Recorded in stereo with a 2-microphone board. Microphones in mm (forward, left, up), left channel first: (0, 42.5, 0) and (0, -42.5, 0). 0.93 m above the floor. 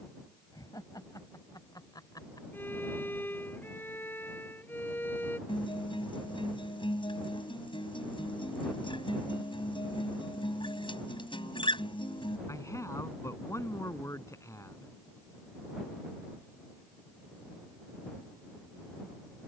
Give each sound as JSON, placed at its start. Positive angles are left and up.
{"t": 0.5, "sound": "laughter", "side_deg": 45}
{"t": 2.5, "sound": "a violin", "side_deg": 25}
{"t": 5.5, "sound": "a guitar", "side_deg": 80}
{"t": 12.5, "sound": "a man speaking", "side_deg": 35}